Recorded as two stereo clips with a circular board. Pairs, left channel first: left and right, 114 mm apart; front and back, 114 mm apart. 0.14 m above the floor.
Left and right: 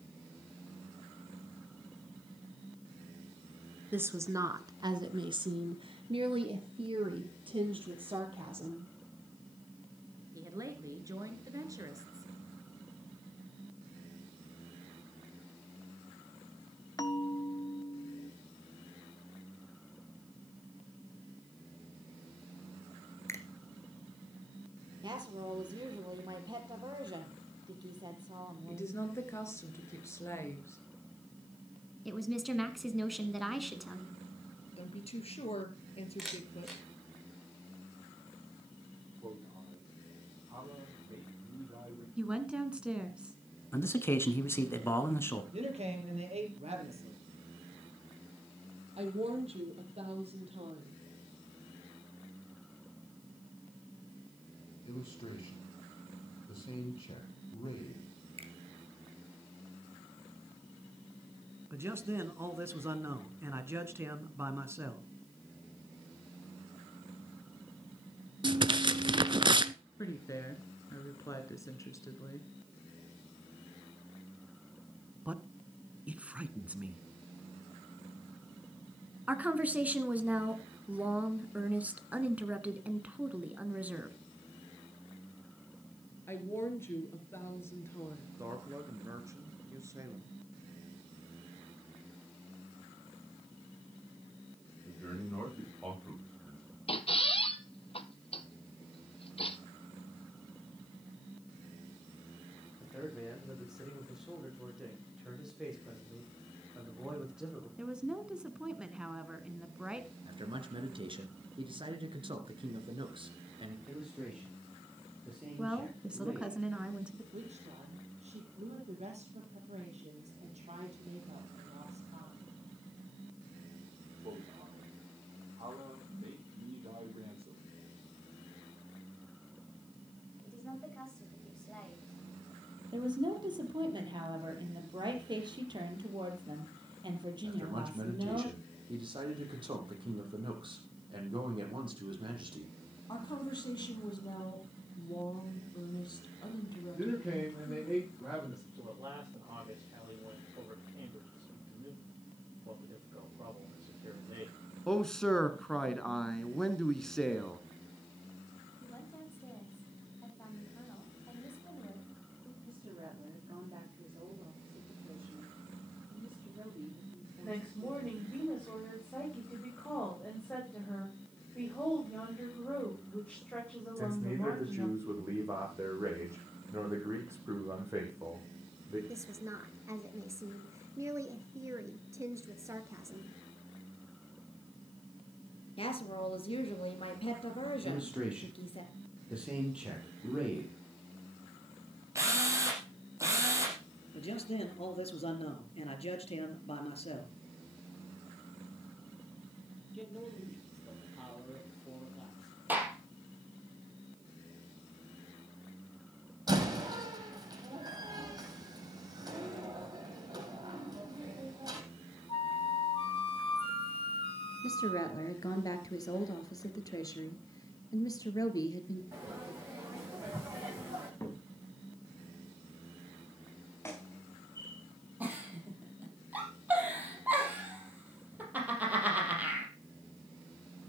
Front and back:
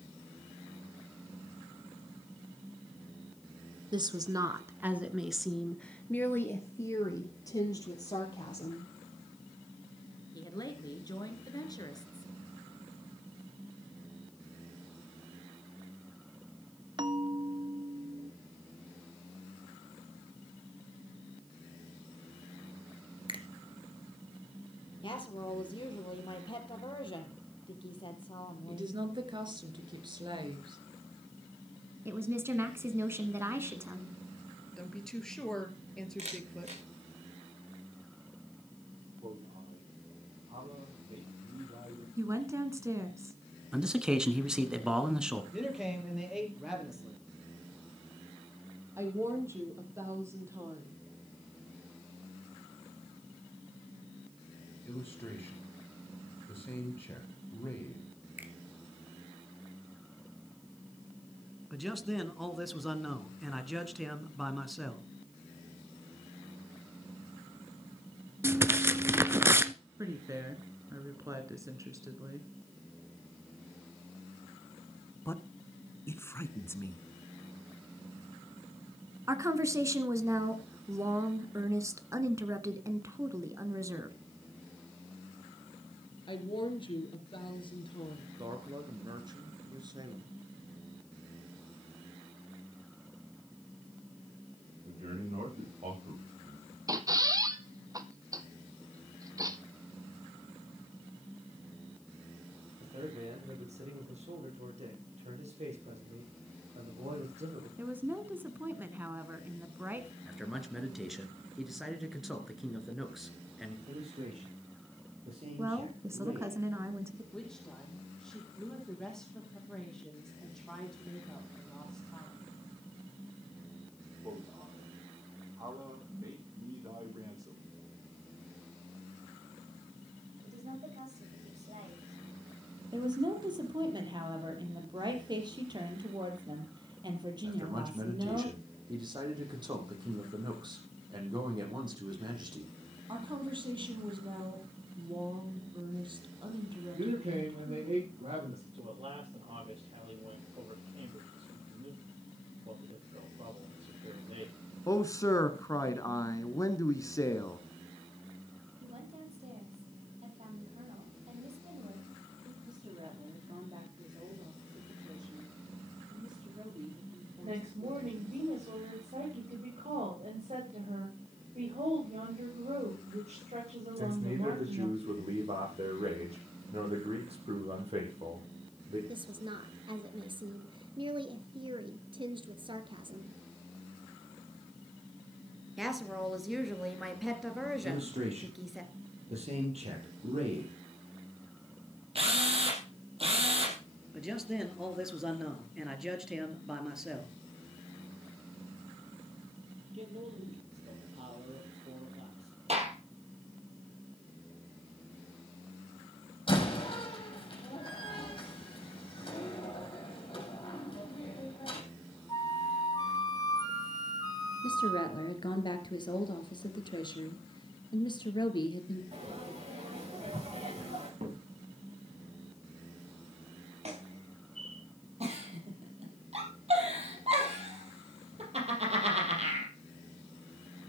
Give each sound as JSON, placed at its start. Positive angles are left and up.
{"t": 3.9, "sound": "a woman speaking", "azimuth_deg": -155, "distance_m": 1.5}
{"t": 10.3, "sound": "a woman speaking", "azimuth_deg": -40, "distance_m": 2.5}
{"t": 17.0, "sound": "a bell", "azimuth_deg": 145, "distance_m": 0.6}
{"t": 23.3, "sound": "a finger snap", "azimuth_deg": 150, "distance_m": 1.8}
{"t": 25.0, "sound": "a woman speaking", "azimuth_deg": -40, "distance_m": 3.5}
{"t": 28.7, "sound": "a woman speaking", "azimuth_deg": 150, "distance_m": 2.5}
{"t": 32.0, "sound": "a woman speaking", "azimuth_deg": -175, "distance_m": 1.2}
{"t": 34.8, "sound": "a woman speaking", "azimuth_deg": 85, "distance_m": 2.5}
{"t": 36.2, "sound": "a camera shutter", "azimuth_deg": 180, "distance_m": 5.5}
{"t": 39.2, "sound": "a man speaking", "azimuth_deg": -145, "distance_m": 10.0}
{"t": 42.2, "sound": "a woman speaking", "azimuth_deg": -160, "distance_m": 1.7}
{"t": 43.7, "sound": "a man speaking", "azimuth_deg": 110, "distance_m": 1.4}
{"t": 45.5, "sound": "a man speaking", "azimuth_deg": -95, "distance_m": 4.5}
{"t": 49.0, "sound": "a woman speaking", "azimuth_deg": -115, "distance_m": 4.5}
{"t": 54.9, "sound": "a man speaking", "azimuth_deg": 65, "distance_m": 3.5}
{"t": 58.4, "sound": "a finger snap", "azimuth_deg": -105, "distance_m": 2.0}
{"t": 61.7, "sound": "a man speaking", "azimuth_deg": -90, "distance_m": 1.5}
{"t": 68.4, "sound": "tearing paper", "azimuth_deg": -115, "distance_m": 0.6}
{"t": 70.0, "sound": "a woman speaking", "azimuth_deg": 135, "distance_m": 1.9}
{"t": 75.2, "sound": "a man speaking", "azimuth_deg": -30, "distance_m": 1.1}
{"t": 79.3, "sound": "a woman speaking", "azimuth_deg": -155, "distance_m": 1.3}
{"t": 86.3, "sound": "a woman speaking", "azimuth_deg": 25, "distance_m": 2.5}
{"t": 88.4, "sound": "a man speaking", "azimuth_deg": -145, "distance_m": 1.7}
{"t": 94.8, "sound": "a man speaking", "azimuth_deg": 170, "distance_m": 8.5}
{"t": 96.9, "sound": "a squeak", "azimuth_deg": 125, "distance_m": 0.9}
{"t": 102.8, "sound": "a man speaking", "azimuth_deg": -175, "distance_m": 7.0}
{"t": 107.8, "sound": "a woman speaking", "azimuth_deg": -155, "distance_m": 1.0}
{"t": 110.2, "sound": "a man speaking", "azimuth_deg": -90, "distance_m": 2.5}
{"t": 113.9, "sound": "a man speaking", "azimuth_deg": -170, "distance_m": 5.0}
{"t": 115.6, "sound": "a woman speaking", "azimuth_deg": -160, "distance_m": 1.6}
{"t": 117.3, "sound": "a woman speaking", "azimuth_deg": -85, "distance_m": 4.5}
{"t": 124.2, "sound": "a man speaking", "azimuth_deg": -120, "distance_m": 5.5}
{"t": 130.4, "sound": "a woman speaking", "azimuth_deg": 175, "distance_m": 10.0}
{"t": 132.9, "sound": "a woman speaking", "azimuth_deg": -135, "distance_m": 4.5}
{"t": 137.4, "sound": "a man speaking", "azimuth_deg": -130, "distance_m": 5.0}
{"t": 143.1, "sound": "a woman speaking", "azimuth_deg": 140, "distance_m": 4.0}
{"t": 146.9, "sound": "a man speaking", "azimuth_deg": -175, "distance_m": 7.5}
{"t": 148.7, "sound": "a man speaking", "azimuth_deg": -145, "distance_m": 8.5}
{"t": 154.9, "sound": "a man speaking", "azimuth_deg": 10, "distance_m": 1.4}
{"t": 158.8, "sound": "a woman speaking", "azimuth_deg": 160, "distance_m": 6.0}
{"t": 162.6, "sound": "a woman speaking", "azimuth_deg": -135, "distance_m": 7.5}
{"t": 167.4, "sound": "a woman speaking", "azimuth_deg": 170, "distance_m": 7.5}
{"t": 174.0, "sound": "a man speaking", "azimuth_deg": -155, "distance_m": 6.5}
{"t": 179.1, "sound": "a woman speaking", "azimuth_deg": -150, "distance_m": 1.8}
{"t": 185.8, "sound": "a woman speaking", "azimuth_deg": 90, "distance_m": 2.5}
{"t": 187.8, "sound": "a man speaking", "azimuth_deg": -170, "distance_m": 4.5}
{"t": 192.2, "sound": "a drill", "azimuth_deg": -155, "distance_m": 4.5}
{"t": 194.1, "sound": "a man speaking", "azimuth_deg": 95, "distance_m": 2.5}
{"t": 199.9, "sound": "a man speaking", "azimuth_deg": 180, "distance_m": 4.5}
{"t": 202.7, "sound": "a gunshot", "azimuth_deg": -165, "distance_m": 3.0}
{"t": 206.5, "sound": "a door slam", "azimuth_deg": -40, "distance_m": 4.5}
{"t": 212.3, "sound": "a flute", "azimuth_deg": 55, "distance_m": 2.5}
{"t": 214.6, "sound": "a woman speaking", "azimuth_deg": 40, "distance_m": 2.0}
{"t": 219.1, "sound": "frying", "azimuth_deg": -155, "distance_m": 9.5}
{"t": 221.2, "sound": "a crack", "azimuth_deg": 160, "distance_m": 5.5}
{"t": 225.2, "sound": "a giggle", "azimuth_deg": -165, "distance_m": 4.5}